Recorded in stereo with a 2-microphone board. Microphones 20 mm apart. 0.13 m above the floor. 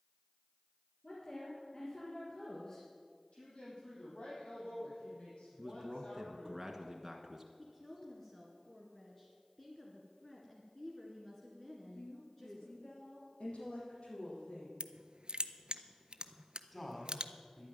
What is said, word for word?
He was brought then gradually back to his home. He killed himself, poor wretch. Think of the fret and fever he must have been in. Just for Intellectual things. John, the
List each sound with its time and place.
1.0 s a woman speaking: 35° left (ahead or behind), 3 m
3.3 s a woman speaking: 70° left (ahead or behind), 6 m
5.6 s a man speaking: centre (ahead or behind), 1.2 m
7.6 s a woman speaking: 10° left (ahead or behind), 2 m
11.9 s a woman speaking: 60° left (ahead or behind), 3 m
13.4 s a woman speaking: 75° left (ahead or behind), 5 m
14.8 s crushing: 55° right (ahead or behind), 0.5 m
16.7 s a man speaking: 15° left (ahead or behind), 5.5 m